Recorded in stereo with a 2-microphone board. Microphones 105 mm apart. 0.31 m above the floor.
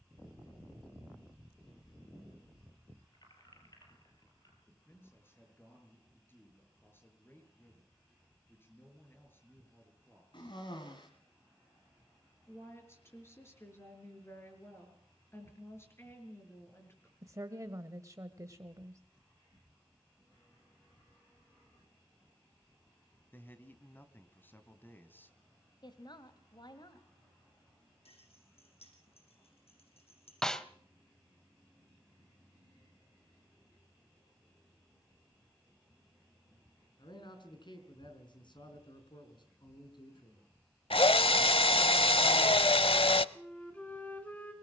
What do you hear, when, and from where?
3.1 s keys jangling: 45° left (ahead or behind), 5 m; by 4.6 s 35° left (ahead or behind), 5.5 m
4.7 s a man speaking: 20° left (ahead or behind), 6.5 m
10.3 s a cough: 50° left (ahead or behind), 2 m
12.5 s a woman speaking: 25° left (ahead or behind), 5.5 m
17.2 s a woman speaking: 35° right (ahead or behind), 1.1 m
23.3 s a man speaking: 20° left (ahead or behind), 2.0 m
25.8 s a woman speaking: 45° left (ahead or behind), 1.7 m
28.1 s keys jangling: 75° left (ahead or behind), 8 m
30.4 s a snare drum: 5° left (ahead or behind), 1.1 m
37.0 s a man speaking: 50° left (ahead or behind), 4.5 m
40.9 s a drill: 65° left (ahead or behind), 0.6 m
43.4 s a flute: 15° left (ahead or behind), 3 m